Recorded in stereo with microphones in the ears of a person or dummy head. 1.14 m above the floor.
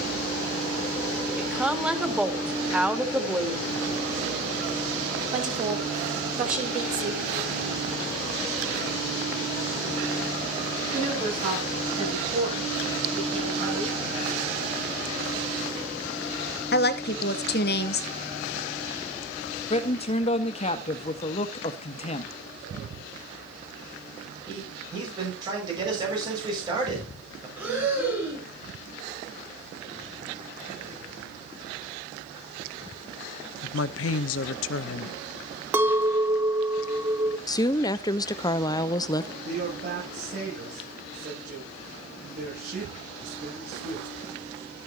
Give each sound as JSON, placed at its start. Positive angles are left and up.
{"t": 1.4, "sound": "a woman speaking", "side_deg": -5, "distance_m": 1.8}
{"t": 5.3, "sound": "a woman speaking", "side_deg": -40, "distance_m": 2.5}
{"t": 10.9, "sound": "a woman speaking", "side_deg": -40, "distance_m": 10.0}
{"t": 16.7, "sound": "a woman speaking", "side_deg": 55, "distance_m": 0.9}
{"t": 19.7, "sound": "a man speaking", "side_deg": 35, "distance_m": 1.1}
{"t": 24.5, "sound": "a man speaking", "side_deg": -30, "distance_m": 6.0}
{"t": 27.6, "sound": "breathing", "side_deg": -15, "distance_m": 6.5}
{"t": 33.6, "sound": "a woman speaking", "side_deg": 75, "distance_m": 0.7}
{"t": 35.7, "sound": "a clink", "side_deg": -20, "distance_m": 0.6}
{"t": 37.5, "sound": "a woman speaking", "side_deg": 25, "distance_m": 0.6}
{"t": 39.4, "sound": "a man speaking", "side_deg": -60, "distance_m": 8.5}